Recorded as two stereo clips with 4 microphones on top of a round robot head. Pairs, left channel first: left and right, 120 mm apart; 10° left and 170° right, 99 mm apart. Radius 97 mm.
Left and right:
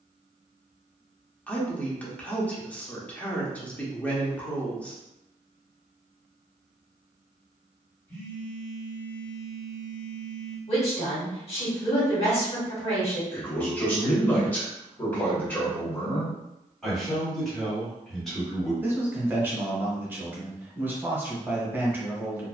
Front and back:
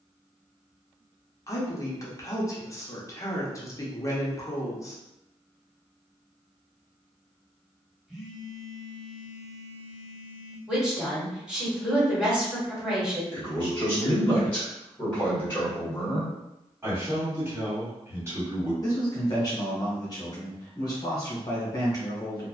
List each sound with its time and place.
1.5 s a woman speaking: 20° left, 0.8 m
8.1 s a phone buzzing: 115° left, 1.2 m
10.7 s a woman speaking: 110° left, 1.6 m
13.3 s a man speaking: 45° left, 1.4 m
16.8 s a man speaking: 175° left, 1.6 m
18.8 s a man speaking: 20° right, 1.0 m